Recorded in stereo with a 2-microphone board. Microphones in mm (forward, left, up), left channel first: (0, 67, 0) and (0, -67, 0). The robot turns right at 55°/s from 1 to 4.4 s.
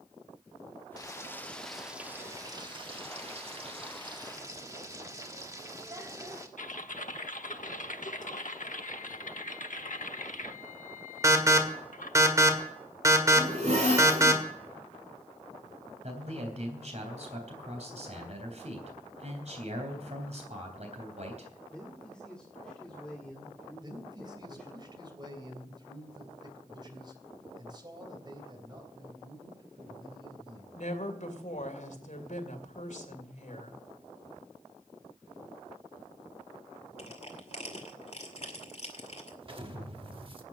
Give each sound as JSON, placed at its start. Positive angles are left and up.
{"t": 1.0, "sound": "frying", "azimuth_deg": 140, "distance_m": 1.5}
{"t": 6.6, "sound": "typing on a keyboard", "side_deg": 65, "distance_m": 0.7}
{"t": 11.2, "sound": "an alarm", "side_deg": -20, "distance_m": 1.8}
{"t": 13.3, "sound": "a zipper", "side_deg": -50, "distance_m": 5.0}
{"t": 16.0, "sound": "a man speaking", "side_deg": -50, "distance_m": 3.5}
{"t": 21.7, "sound": "a man speaking", "side_deg": 5, "distance_m": 1.9}
{"t": 23.8, "sound": "a man speaking", "side_deg": -30, "distance_m": 3.0}
{"t": 30.8, "sound": "a woman speaking", "side_deg": 60, "distance_m": 2.5}
{"t": 37.0, "sound": "crushing", "side_deg": 50, "distance_m": 2.0}
{"t": 39.4, "sound": "an explosion", "side_deg": -40, "distance_m": 1.2}